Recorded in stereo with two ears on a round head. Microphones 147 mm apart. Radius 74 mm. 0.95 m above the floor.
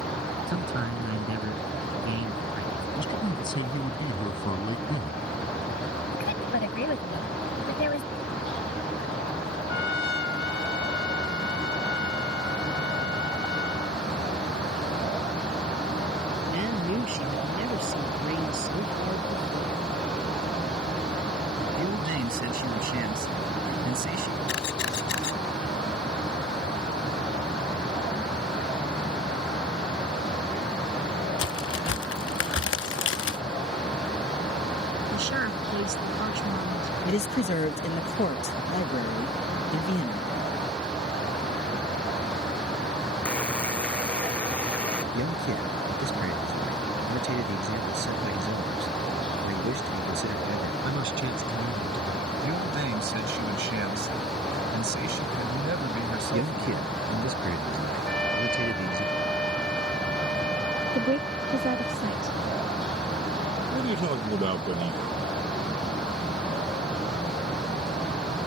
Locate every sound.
0.5 s a man speaking: 85° right; by 2.9 s 80° right
3.0 s a man speaking: 30° left (ahead or behind)
6.1 s a woman speaking: 60° left (ahead or behind)
9.7 s a trumpet: 70° left (ahead or behind)
16.5 s a woman speaking: 45° right (ahead or behind)
21.8 s a man speaking: 55° right (ahead or behind)
24.5 s a camera shutter: 80° left
31.4 s a crack: 85° left
35.1 s a woman speaking: 80° right
37.0 s a man speaking: 40° left (ahead or behind)
43.2 s a buzzer: 10° left (ahead or behind)
45.1 s a man speaking: 75° right (ahead or behind)
50.8 s a man speaking: 85° right
52.4 s a man speaking: 70° right (ahead or behind)
56.3 s a man speaking: 60° right (ahead or behind)
58.0 s a trumpet: 5° left (ahead or behind)
61.0 s a woman speaking: 45° right (ahead or behind)
63.7 s a man speaking: 35° right (ahead or behind)